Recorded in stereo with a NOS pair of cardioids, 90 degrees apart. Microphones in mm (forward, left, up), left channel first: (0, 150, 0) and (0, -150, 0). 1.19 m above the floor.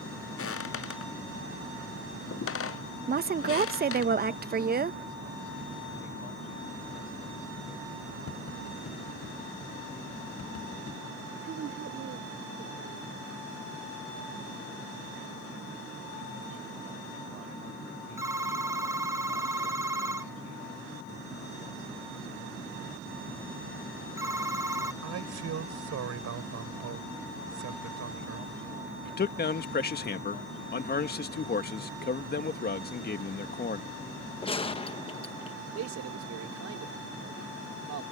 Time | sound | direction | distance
0.4 | footsteps | 45° left | ?
3.1 | a woman speaking | 30° right | ?
8.3 | tapping | 50° left | ?
11.4 | a woman speaking | 45° right | ?
18.2 | a phone ringing | 10° right | ?
25.0 | a man speaking | 60° right | ?
29.1 | a man speaking | 30° left | ?
34.4 | a gunshot | 20° left | ?
35.8 | a man speaking | 65° right | ?